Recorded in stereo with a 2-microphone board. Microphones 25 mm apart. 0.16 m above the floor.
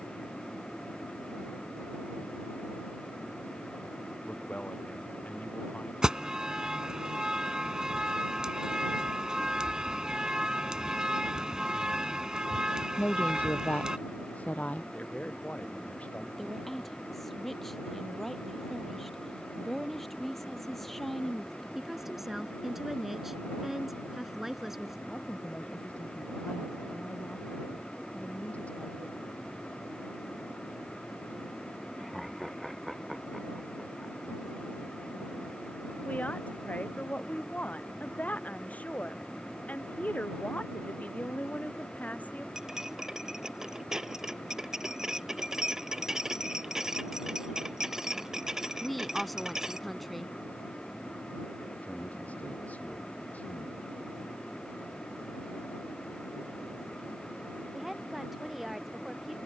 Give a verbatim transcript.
Look well at him, and you will find him. No danger of that, said I. They're very quiet when they're stunned. There were attics, richly and brightly furnished, burnished recesses shining with... He thrust himself into a niche, and, half lifeless with... Often to make everything compliant, and I walked and I needed to make it. We ought to pray for what we want, of that I'm sure. And Peter wanted to be the only one who could pass the... We also went to the country. We hadn't gone twenty yards before Peter...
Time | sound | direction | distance
4.2 | a man speaking | 60° left (ahead or behind) | ?
6.0 | an alarm | 30° right (ahead or behind) | ?
13.0 | a woman speaking | 75° left (ahead or behind) | ?
14.9 | a man speaking | 65° left (ahead or behind) | ?
16.4 | a woman speaking | 10° left (ahead or behind) | ?
21.8 | a woman speaking | 10° right (ahead or behind) | ?
25.1 | a woman speaking | 60° left (ahead or behind) | ?
32.0 | laughter | centre (ahead or behind) | ?
36.0 | a woman speaking | 80° left | ?
42.5 | cutlery clinking | 25° right (ahead or behind) | ?
48.8 | a woman speaking | centre (ahead or behind) | ?
51.7 | a man speaking | 80° left | ?
57.7 | a woman speaking | 10° right (ahead or behind) | ?